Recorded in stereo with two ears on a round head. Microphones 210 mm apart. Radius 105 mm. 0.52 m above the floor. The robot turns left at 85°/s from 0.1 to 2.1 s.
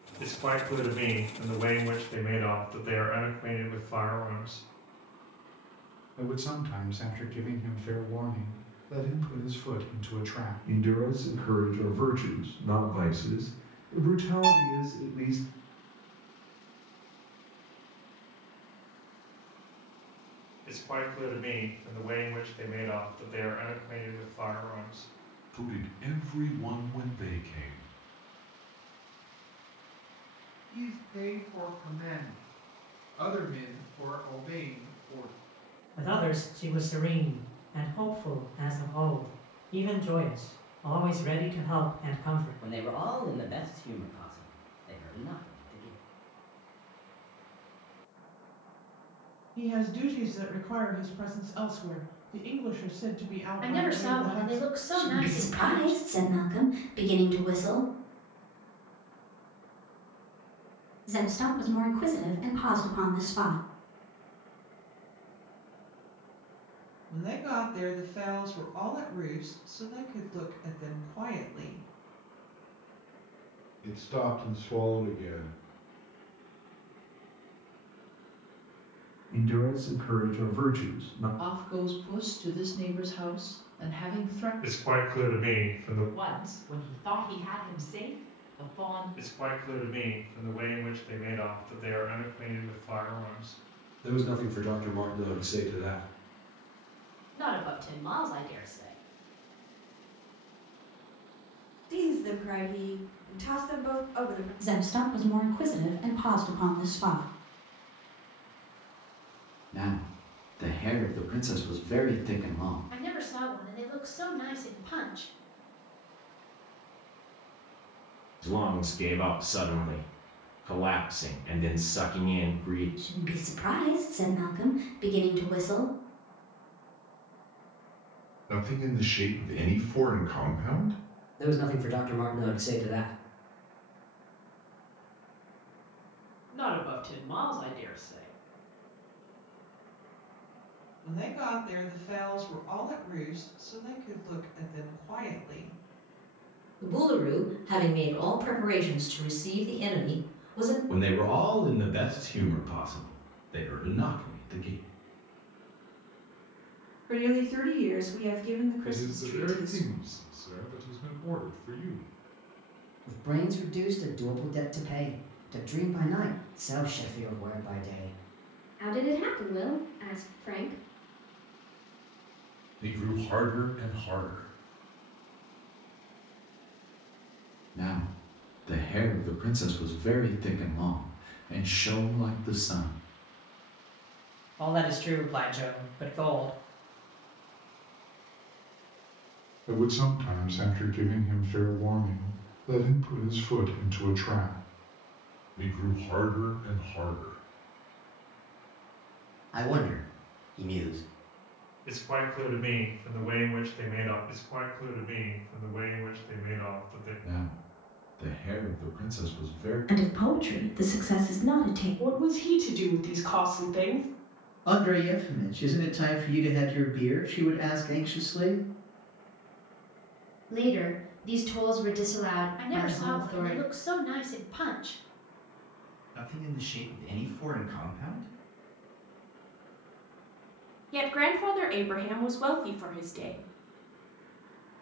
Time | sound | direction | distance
0.2 | a man speaking | 25° right (ahead or behind) | 0.7 m
6.2 | a man speaking | 5° right (ahead or behind) | 0.9 m
10.7 | a man speaking | 50° right (ahead or behind) | 1.6 m
14.4 | a violin | 35° right (ahead or behind) | 0.6 m
20.6 | a man speaking | 5° left (ahead or behind) | 1.2 m
25.5 | a man speaking | 10° right (ahead or behind) | 0.7 m
30.7 | a man speaking | 40° right (ahead or behind) | 1.9 m
36.0 | a man speaking | 20° left (ahead or behind) | 1.3 m
42.6 | a man speaking | 15° left (ahead or behind) | 0.7 m
49.6 | a woman speaking | 15° right (ahead or behind) | 0.6 m
53.6 | a woman speaking | 10° right (ahead or behind) | 1.1 m
54.9 | a woman speaking | 50° right (ahead or behind) | 1.5 m
61.1 | a woman speaking | 25° right (ahead or behind) | 1.6 m
67.1 | a woman speaking | 25° right (ahead or behind) | 0.6 m
73.8 | a man speaking | 30° left (ahead or behind) | 1.4 m
79.3 | a man speaking | 25° right (ahead or behind) | 1.7 m
81.4 | a woman speaking | 5° right (ahead or behind) | 0.9 m
84.6 | a man speaking | 15° right (ahead or behind) | 1.5 m
86.1 | a woman speaking | 50° right (ahead or behind) | 1.7 m
89.2 | a man speaking | 5° left (ahead or behind) | 1.0 m
94.0 | a man speaking | 40° right (ahead or behind) | 1.9 m
97.3 | a woman speaking | 35° right (ahead or behind) | 1.7 m
101.9 | a woman speaking | 40° right (ahead or behind) | 1.8 m
104.6 | a woman speaking | 20° right (ahead or behind) | 0.6 m
109.7 | a man speaking | 10° left (ahead or behind) | 0.9 m
112.9 | a woman speaking | 25° left (ahead or behind) | 1.1 m
118.4 | a man speaking | 20° left (ahead or behind) | 1.4 m
123.0 | a woman speaking | 40° right (ahead or behind) | 1.0 m
128.5 | a man speaking | 55° right (ahead or behind) | 1.3 m
131.4 | a man speaking | 15° left (ahead or behind) | 0.8 m
136.5 | a woman speaking | 30° left (ahead or behind) | 0.8 m
141.0 | a woman speaking | 25° left (ahead or behind) | 1.2 m
146.8 | a woman speaking | 45° right (ahead or behind) | 1.8 m
150.9 | a man speaking | 45° right (ahead or behind) | 1.0 m
157.1 | a woman speaking | 50° right (ahead or behind) | 1.1 m
158.8 | a man speaking | 40° right (ahead or behind) | 1.9 m
163.1 | a man speaking | 25° right (ahead or behind) | 0.9 m
168.8 | a woman speaking | 40° left (ahead or behind) | 1.1 m
172.8 | a man speaking | 40° right (ahead or behind) | 1.7 m
177.8 | a man speaking | 25° left (ahead or behind) | 0.7 m
184.6 | a man speaking | 5° right (ahead or behind) | 0.7 m
189.7 | a man speaking | 20° right (ahead or behind) | 0.9 m
195.6 | a man speaking | 20° left (ahead or behind) | 1.4 m
199.5 | a man speaking | 5° right (ahead or behind) | 0.7 m
201.8 | a man speaking | 15° right (ahead or behind) | 1.4 m
204.3 | a man speaking | 50° right (ahead or behind) | 1.4 m
207.2 | a man speaking | 20° right (ahead or behind) | 1.6 m
209.9 | a woman speaking | 50° left (ahead or behind) | 0.9 m
212.0 | a woman speaking | 20° right (ahead or behind) | 1.0 m
214.7 | a man speaking | 35° left (ahead or behind) | 1.2 m
220.5 | a woman speaking | 30° left (ahead or behind) | 1.3 m
222.6 | a woman speaking | 25° left (ahead or behind) | 0.7 m
226.1 | a man speaking | 45° right (ahead or behind) | 1.7 m
230.9 | a woman speaking | centre (ahead or behind) | 0.7 m